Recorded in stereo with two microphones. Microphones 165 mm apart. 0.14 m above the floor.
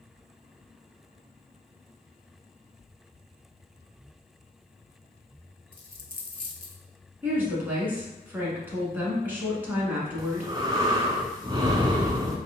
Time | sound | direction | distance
5.7 | a dropped coin | 70° left (ahead or behind) | 0.8 m
7.2 | a woman speaking | 10° right (ahead or behind) | 1.2 m
10.2 | breathing | 25° right (ahead or behind) | 0.6 m